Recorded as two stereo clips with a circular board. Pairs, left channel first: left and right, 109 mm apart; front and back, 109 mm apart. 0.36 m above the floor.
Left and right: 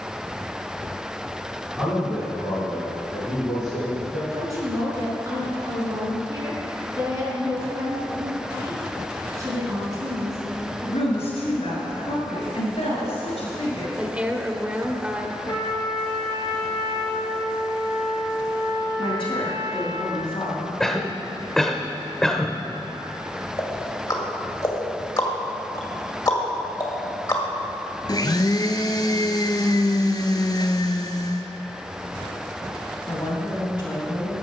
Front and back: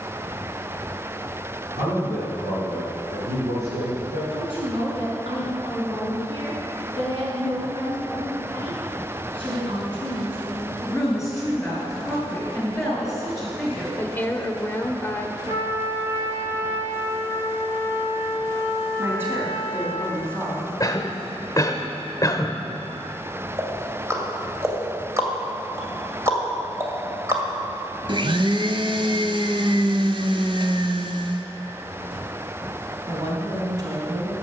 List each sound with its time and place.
1.8 s a man speaking: 170° right, 4 m
4.3 s a woman speaking: 145° right, 4.5 m
10.8 s a woman speaking: 90° left, 3.5 m
14.0 s a woman speaking: 30° right, 0.9 m
15.5 s a trumpet: 130° left, 3.5 m
19.0 s a woman speaking: 115° left, 3 m
20.8 s a cough: 5° left, 1.0 m
23.6 s ticking: 125° left, 2 m
28.1 s a blender: 140° left, 0.9 m
33.1 s a woman speaking: 130° left, 3 m